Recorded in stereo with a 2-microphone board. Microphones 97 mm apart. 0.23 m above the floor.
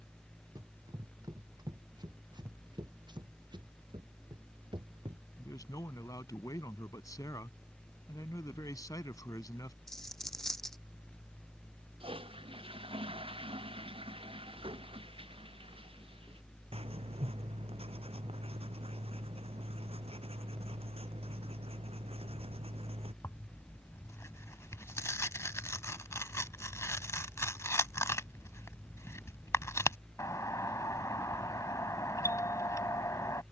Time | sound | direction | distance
0.6 | running footsteps | 40° right (ahead or behind) | ?
5.4 | a man speaking | 40° left (ahead or behind) | ?
9.9 | a dropped coin | 5° left (ahead or behind) | ?
12.0 | a toilet flushing | 65° right (ahead or behind) | ?
16.7 | writing | 80° right | ?
23.2 | tearing paper | 30° left (ahead or behind) | ?
30.2 | a doorbell | 35° left (ahead or behind) | ?